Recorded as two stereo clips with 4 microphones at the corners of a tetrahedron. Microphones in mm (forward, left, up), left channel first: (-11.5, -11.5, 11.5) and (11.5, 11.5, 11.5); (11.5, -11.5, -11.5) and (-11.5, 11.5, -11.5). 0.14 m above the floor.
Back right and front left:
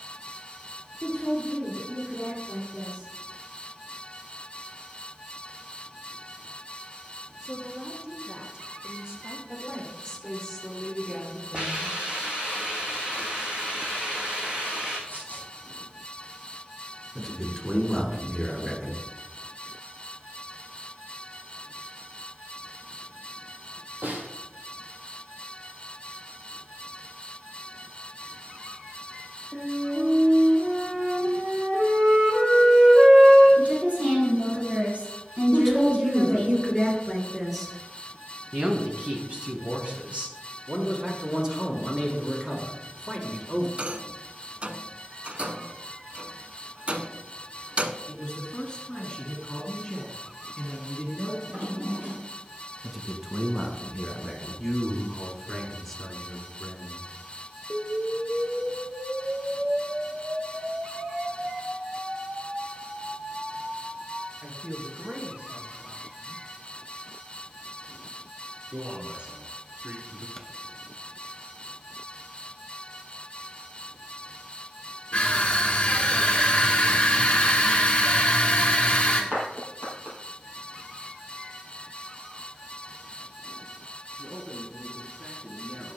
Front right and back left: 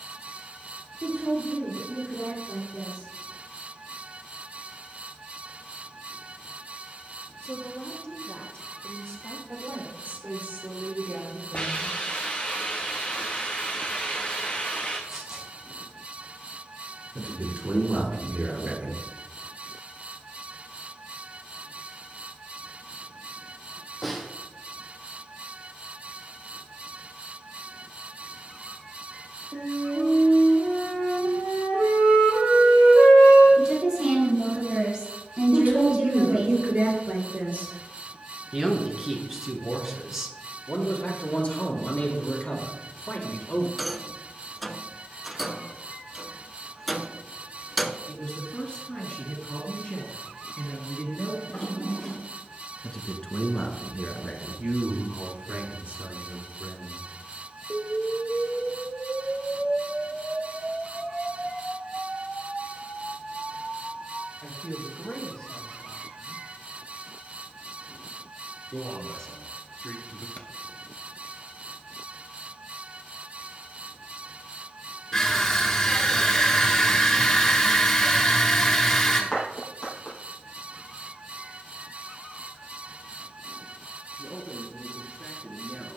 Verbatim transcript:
Who told you that you could act like this? So the lad did that, in spite of light, space slowly began to burn. That's a good twenty miles from here, I reckon. He only keeps two horses. One goes back to one's home, unable to recover, fighting it over. It was the first time she had called him Jack, and I didn't know that. That's a good twenty miles from here, I reckon. You who call Frankenstein your friend. I feel the greatest. Go on, my son. Straight to the top. The opening was retracted and narrow.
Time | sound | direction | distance
1.0 | a woman speaking | 120° left | 3 m
7.4 | a woman speaking | 10° right | 2 m
9.5 | a woman speaking | 125° left | 2.5 m
11.5 | a hiss | 5° right | 2 m
15.1 | tearing paper | 60° left | 3 m
17.1 | a man speaking | 130° left | 2 m
24.0 | a snare drum | 45° left | 1.1 m
29.5 | a flute | 115° left | 3.5 m
33.6 | a woman speaking | 75° left | 3 m
35.5 | a woman speaking | 130° left | 2.5 m
38.5 | a man speaking | 60° left | 1.6 m
40.7 | a man speaking | 10° right | 2.5 m
43.8 | a rattle | 45° left | 0.5 m
48.1 | a man speaking | 85° right | 2.5 m
51.4 | a drawer | 25° left | 3.5 m
52.8 | a man speaking | 20° right | 1.1 m
54.6 | a man speaking | 140° left | 1.7 m
57.7 | an explosion | 35° left | 1.9 m
64.4 | a man speaking | 5° left | 2.5 m
68.7 | a man speaking | 10° left | 1.9 m
70.4 | a pop | 60° right | 0.9 m
75.1 | crushing | 105° right | 1.2 m
79.3 | a clap | 35° left | 3 m
84.2 | a man speaking | straight ahead | 2 m